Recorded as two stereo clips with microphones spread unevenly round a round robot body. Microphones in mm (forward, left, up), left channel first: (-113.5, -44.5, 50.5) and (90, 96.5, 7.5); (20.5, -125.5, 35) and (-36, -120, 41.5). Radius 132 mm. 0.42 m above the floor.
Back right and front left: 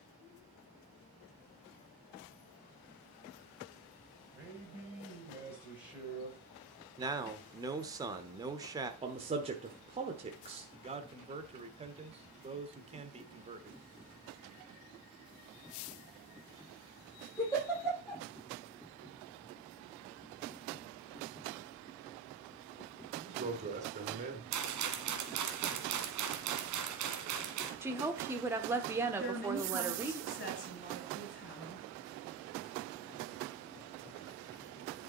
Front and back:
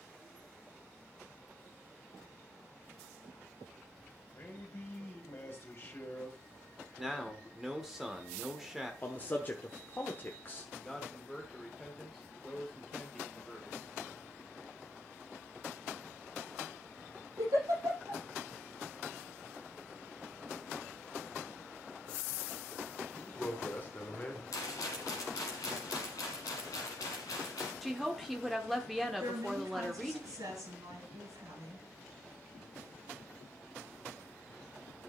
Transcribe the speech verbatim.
Now, no son, no shadow. On the subject of politics. God convert to repentance those who can be converted. Well dressed, gentlemen. She hoped he would have left Vienna before the letter reached.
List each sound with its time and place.
4.3 s a man speaking: 45° right, 3 m
7.0 s a man speaking: 85° left, 1.0 m
9.0 s a man speaking: 5° left, 1.0 m
10.8 s a man speaking: 65° left, 1.1 m
17.4 s a giggle: 140° left, 7 m
23.2 s a man speaking: 20° left, 1.7 m
24.5 s a rattle: 30° left, 1.6 m
27.8 s a woman speaking: 70° left, 1.0 m
29.2 s a woman speaking: 165° left, 7.5 m